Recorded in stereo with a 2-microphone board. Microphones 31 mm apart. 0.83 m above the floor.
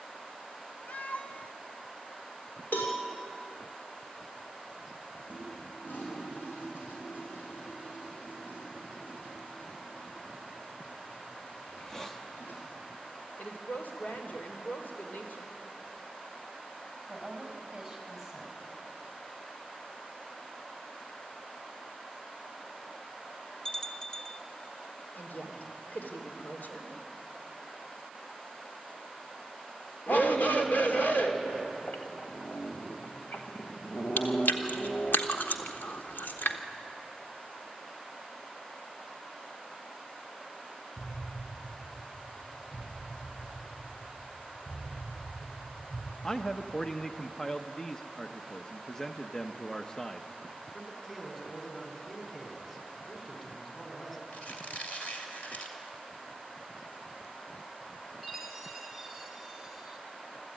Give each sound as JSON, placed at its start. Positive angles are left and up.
{"t": 0.9, "sound": "a cat meowing", "side_deg": 55, "distance_m": 0.7}
{"t": 2.7, "sound": "a cowbell", "side_deg": 75, "distance_m": 3.0}
{"t": 5.3, "sound": "a toilet flushing", "side_deg": 70, "distance_m": 6.0}
{"t": 11.7, "sound": "a hiss", "side_deg": 10, "distance_m": 1.1}
{"t": 13.4, "sound": "a woman speaking", "side_deg": 70, "distance_m": 3.0}
{"t": 17.1, "sound": "a woman speaking", "side_deg": -10, "distance_m": 4.5}
{"t": 23.6, "sound": "a bell", "side_deg": 20, "distance_m": 1.2}
{"t": 25.1, "sound": "a woman speaking", "side_deg": 70, "distance_m": 2.5}
{"t": 30.1, "sound": "a shout", "side_deg": 65, "distance_m": 2.5}
{"t": 31.9, "sound": "a squeak", "side_deg": 70, "distance_m": 1.6}
{"t": 34.2, "sound": "chewing", "side_deg": 85, "distance_m": 1.1}
{"t": 41.0, "sound": "an explosion", "side_deg": -5, "distance_m": 5.5}
{"t": 46.2, "sound": "a man speaking", "side_deg": 20, "distance_m": 0.8}
{"t": 50.7, "sound": "a man speaking", "side_deg": 10, "distance_m": 3.5}
{"t": 54.3, "sound": "a squeak", "side_deg": 50, "distance_m": 2.5}
{"t": 58.2, "sound": "a chime", "side_deg": 0, "distance_m": 3.0}